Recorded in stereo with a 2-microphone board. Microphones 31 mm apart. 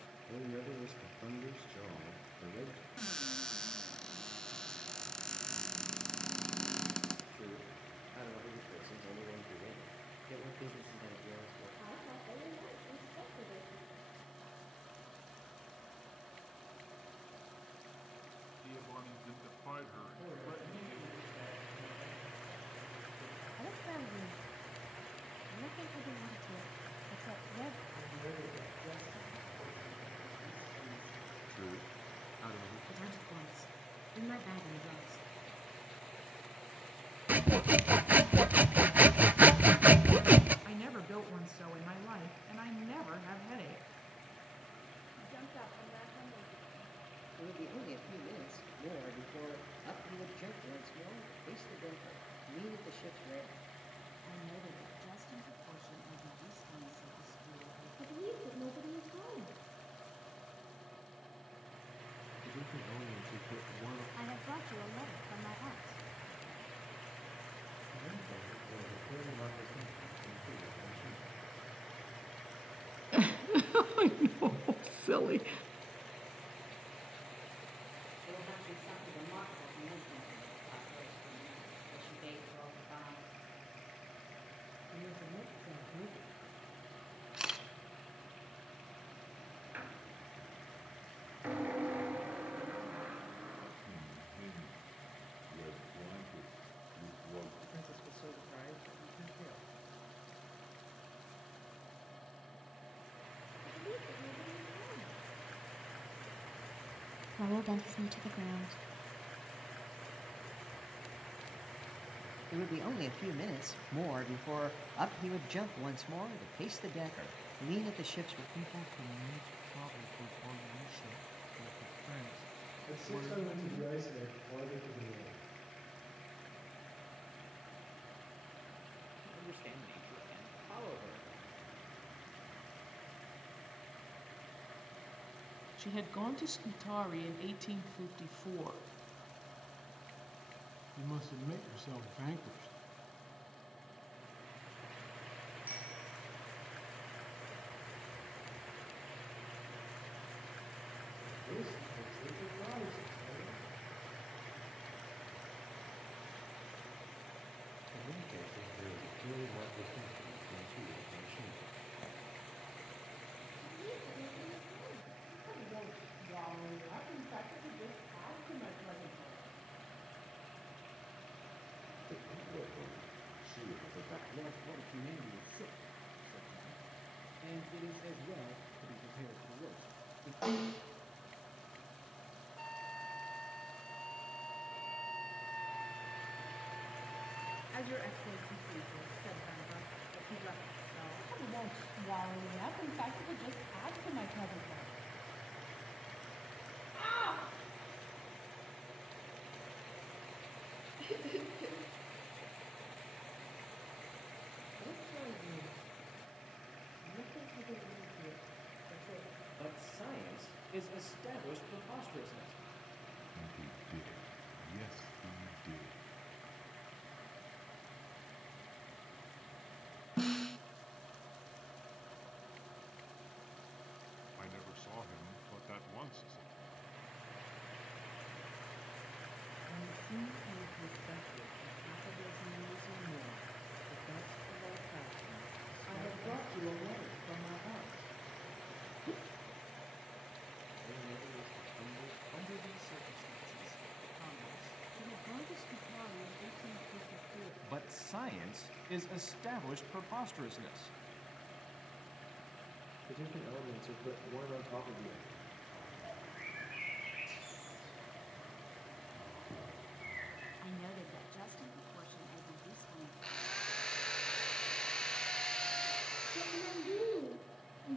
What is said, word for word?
Wherever is the thunder's jaw, the red Dude, I don't know who this person is, only one through it. Yeah, what business is that of yours? What? I thought they were nice and respectable people. Giovanni then defied her and threatened to give What's that mean? Nothing to do with it, except red. True. I don't know. It happened once. In my bag and drugs. I never built one so in my life, and I never have headache. You jumped out from that Humvee. It would be only a few minutes more before up you would jerk once more, face the dimple, meet at the ship's rail. I noted that just in proportion as the easterness of the school, I believe that nobody is home. It took me only to put one of I have brought you a letter from my aunt. The rainbow was a clearly marked distinction between two of the machines. I know, silly. There was actually something remarkable from this incident about Rose for me, where she bathed for all the time. You must admit it sounds creepy. The princess was so surprised that you couldn't tell. I believe that nobody is home. Raoul bent his knee to the ground. It would be only a few minutes more before up he would jump once more to pace the deck or lean at the ship's... People can make trouble before you should get the prince. At six I went to the ice deck farther to the north. Understand nature and follow her. She had gone to Scutari in eighteen fifty-four. You must admit yourself vanquished. This is the Church of Christ, in many cases, there is a clearly marked distinction between two of the machines. I believe that nobody is home. Oh, don't swallow it up. In fact, it would just add to my pleasantry. The people at home. She is. But what, what if humanity is sick? Said one. And it is as well to be prepared for the worst. It As your Excellency pleases, said Vannevar, as he left the cell. I won't swallow me up. In fact, it will just add to my pleasantry. Ah! What's that mean? Nothing to do with it, except... But science is established preposterousness. And he did it. Yes, he did. I never saw him but that once, said one. When the sea is respected for half a dozen years or more, the best of all fashions. I have brought you a letter from my aunt. Under these circumstances, the Congress, she had gone to Scutari in eighteen fifty-four. But science is established preposterousness. The different elements are put one on top of the other. I noted that just in proportion as the usefulness. What can I do? I'm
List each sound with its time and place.
0.3 s a man speaking: 30° right (ahead or behind), 3.5 m
3.0 s a cupboard door: 25° left (ahead or behind), 1.0 m
7.3 s a man speaking: 60° right (ahead or behind), 4.5 m
11.8 s a woman speaking: 70° right (ahead or behind), 4.5 m
18.6 s a man speaking: 35° left (ahead or behind), 2 m
20.2 s a man speaking: 50° right (ahead or behind), 8.5 m
23.6 s a woman speaking: 15° left (ahead or behind), 1.1 m
27.9 s a woman speaking: 85° right, 10 m
31.5 s a man speaking: 45° left (ahead or behind), 2 m
32.9 s a woman speaking: centre (ahead or behind), 3 m
37.3 s sawing: 80° right, 0.6 m
40.6 s a woman speaking: 25° right (ahead or behind), 2.5 m
45.2 s a woman speaking: 70° left (ahead or behind), 3.5 m
47.4 s a man speaking: 30° left (ahead or behind), 4.5 m
54.3 s a woman speaking: 5° right (ahead or behind), 1.7 m
58.0 s a woman speaking: 30° right (ahead or behind), 2.5 m
62.5 s a man speaking: 5° left (ahead or behind), 1.4 m
64.2 s a woman speaking: 25° right (ahead or behind), 1.2 m
67.9 s a man speaking: 15° left (ahead or behind), 8.5 m
73.1 s a giggle: 50° right (ahead or behind), 0.9 m
78.3 s a woman speaking: 30° right (ahead or behind), 6 m
84.9 s a man speaking: 75° right (ahead or behind), 4.5 m
87.3 s a camera shutter: 20° right (ahead or behind), 1.7 m
89.7 s a squeak: 65° right (ahead or behind), 2.5 m
93.8 s a man speaking: 65° right (ahead or behind), 5 m
97.6 s a man speaking: 40° left (ahead or behind), 3.5 m
103.7 s a woman speaking: 70° left (ahead or behind), 5 m
107.4 s a woman speaking: 30° right (ahead or behind), 1.1 m
112.5 s a man speaking: 20° right (ahead or behind), 1.1 m
118.5 s a man speaking: 25° right (ahead or behind), 1.0 m
122.9 s a man speaking: 10° right (ahead or behind), 7.5 m
129.2 s a man speaking: 65° right (ahead or behind), 3 m
135.8 s a woman speaking: 15° left (ahead or behind), 1.7 m
141.0 s a man speaking: 5° right (ahead or behind), 1.7 m
145.6 s a bicycle bell: 80° right, 6.5 m
151.2 s a man speaking: 35° right (ahead or behind), 9 m
157.9 s a man speaking: 35° right (ahead or behind), 5 m
162.0 s a clap: 40° right (ahead or behind), 5 m
163.6 s a woman speaking: 20° left (ahead or behind), 5 m
165.3 s a woman speaking: 50° right (ahead or behind), 8 m
172.1 s a man speaking: 40° right (ahead or behind), 5.5 m
174.3 s a man speaking: 55° right (ahead or behind), 3.5 m
180.4 s a snare drum: 5° left (ahead or behind), 8.5 m
182.6 s a flute: 25° left (ahead or behind), 0.9 m
187.7 s a woman speaking: 65° left (ahead or behind), 3 m
191.1 s a woman speaking: 30° left (ahead or behind), 5 m
196.9 s a shout: 40° left (ahead or behind), 6.5 m
201.0 s laughter: 30° right (ahead or behind), 5 m
204.8 s a woman speaking: 10° left (ahead or behind), 6 m
209.5 s a man speaking: 10° right (ahead or behind), 5 m
213.3 s a man speaking: 25° left (ahead or behind), 1.4 m
220.2 s a snare drum: 10° left (ahead or behind), 0.7 m
224.4 s a man speaking: 35° left (ahead or behind), 1.2 m
229.7 s a woman speaking: 50° left (ahead or behind), 3 m
235.9 s a woman speaking: 50° right (ahead or behind), 6 m
239.1 s a whoosh: 50° left (ahead or behind), 0.9 m
240.8 s a man speaking: 50° right (ahead or behind), 3 m
242.3 s a man speaking: 5° right (ahead or behind), 1.9 m
244.9 s a woman speaking: 10° left (ahead or behind), 1.4 m
247.6 s a man speaking: 20° right (ahead or behind), 1.1 m
253.1 s a man speaking: 5° right (ahead or behind), 4 m
255.7 s a bird: 20° right (ahead or behind), 9 m
260.6 s a woman speaking: 50° left (ahead or behind), 1.8 m
263.2 s a drill: 30° left (ahead or behind), 2.5 m
266.4 s a woman speaking: 50° left (ahead or behind), 3 m